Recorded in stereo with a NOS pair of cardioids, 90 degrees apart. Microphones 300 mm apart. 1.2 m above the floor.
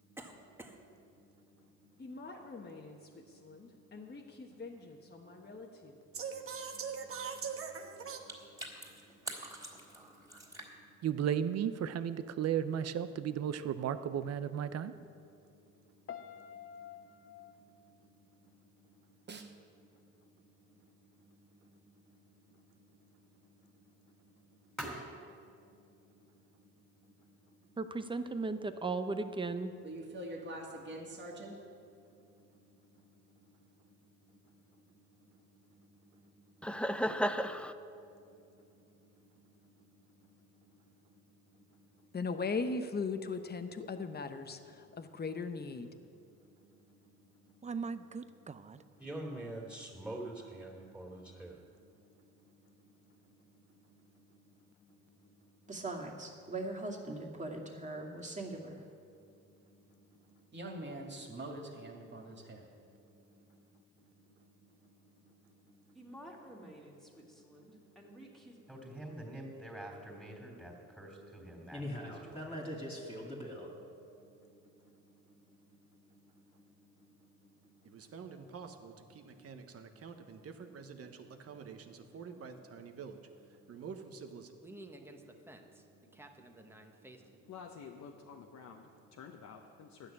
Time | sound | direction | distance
0.2 | a cough | 10° right | 1.8 m
2.0 | a woman speaking | 35° left | 1.3 m
6.1 | singing | 45° right | 1.2 m
8.3 | chewing | 10° right | 3 m
11.0 | a man speaking | 55° right | 0.6 m
16.1 | a piano | 45° left | 0.7 m
19.3 | a snare drum | 35° right | 1.1 m
24.8 | a thud | straight ahead | 3 m
27.8 | a woman speaking | 15° right | 0.8 m
29.8 | a woman speaking | 35° right | 2 m
36.6 | laughter | 5° left | 0.6 m
42.1 | a woman speaking | 35° left | 0.8 m
47.6 | a woman speaking | 25° right | 0.6 m
49.0 | a man speaking | 5° right | 3 m
55.7 | a woman speaking | 25° right | 2.5 m
60.5 | a man speaking | 35° right | 2.5 m
66.0 | a woman speaking | straight ahead | 2.5 m
68.7 | a man speaking | 5° right | 3 m
71.7 | a man speaking | 15° left | 2.5 m
77.8 | a man speaking | 55° right | 1.3 m
84.6 | a man speaking | 10° right | 1.4 m
87.5 | a woman speaking | 65° left | 1.0 m